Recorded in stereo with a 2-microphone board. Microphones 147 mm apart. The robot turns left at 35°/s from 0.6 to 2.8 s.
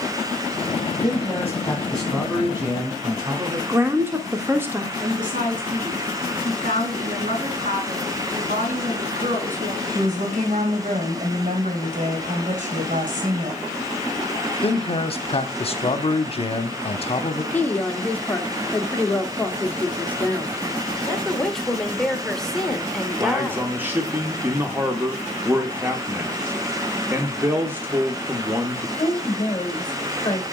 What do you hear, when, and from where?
1.0 s a man speaking: 35° left, 5 m; by 3.6 s 30° right, 5 m
3.7 s a woman speaking: 15° right (ahead or behind), 1.2 m
5.0 s a woman speaking: 70° right (ahead or behind), 4.5 m
9.9 s a woman speaking: 60° right (ahead or behind), 2.5 m
14.6 s a man speaking: 40° left (ahead or behind), 1.0 m
17.5 s a woman speaking: 10° left (ahead or behind), 0.9 m
21.1 s a woman speaking: 5° left (ahead or behind), 1.4 m
23.2 s a man speaking: 15° right (ahead or behind), 1.0 m
29.0 s a woman speaking: 30° left (ahead or behind), 2.5 m